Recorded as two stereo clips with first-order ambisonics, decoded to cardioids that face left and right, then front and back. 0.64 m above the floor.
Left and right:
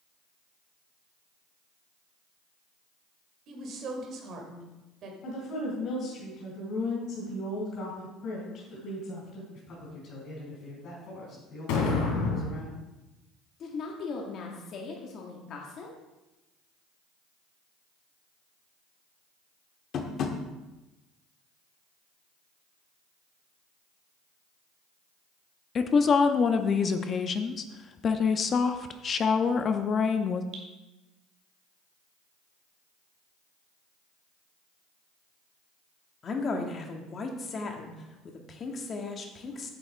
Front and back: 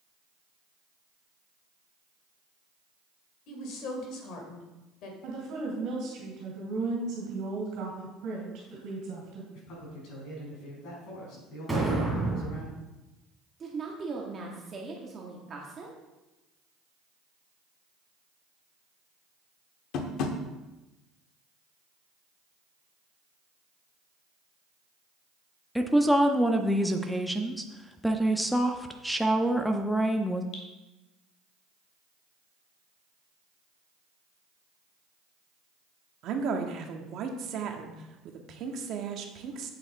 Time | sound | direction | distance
3.5 | a woman speaking | 40° right | 2 m
5.2 | a woman speaking | 145° left | 3 m
9.5 | a man speaking | 35° left | 4.5 m
11.7 | an explosion | 90° left | 2.5 m
13.6 | a woman speaking | 120° left | 1.4 m
19.9 | tapping | 35° left | 0.9 m
25.8 | a woman speaking | 85° left | 0.5 m
30.5 | dripping | 45° right | 1.9 m
36.2 | a woman speaking | 150° left | 1.2 m